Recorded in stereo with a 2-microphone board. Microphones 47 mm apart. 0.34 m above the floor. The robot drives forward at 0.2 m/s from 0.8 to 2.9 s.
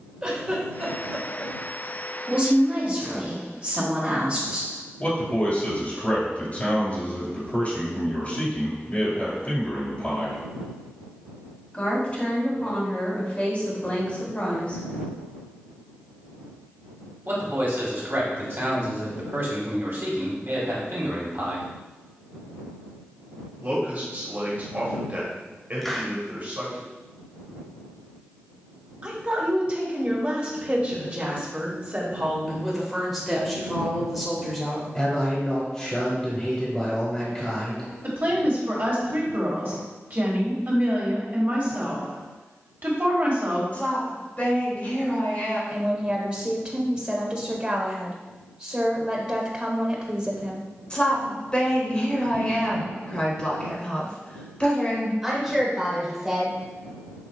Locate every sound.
0.2 s a giggle: 20° right (ahead or behind), 1.1 m
2.3 s a woman speaking: 25° right (ahead or behind), 1.9 m
5.0 s a man speaking: 35° left (ahead or behind), 1.7 m
11.7 s a woman speaking: 25° left (ahead or behind), 1.8 m
17.2 s a man speaking: 55° right (ahead or behind), 1.4 m
23.6 s a man speaking: 40° right (ahead or behind), 1.0 m
25.8 s a hiss: 5° left (ahead or behind), 0.6 m
29.0 s a woman speaking: 30° right (ahead or behind), 1.2 m
32.5 s a woman speaking: centre (ahead or behind), 0.8 m
35.0 s a man speaking: 15° left (ahead or behind), 1.1 m
38.0 s a woman speaking: 45° right (ahead or behind), 1.5 m
43.7 s a woman speaking: 35° left (ahead or behind), 1.8 m
45.7 s a woman speaking: 25° right (ahead or behind), 0.9 m
50.9 s a woman speaking: 25° left (ahead or behind), 1.1 m
55.2 s a woman speaking: 5° right (ahead or behind), 1.1 m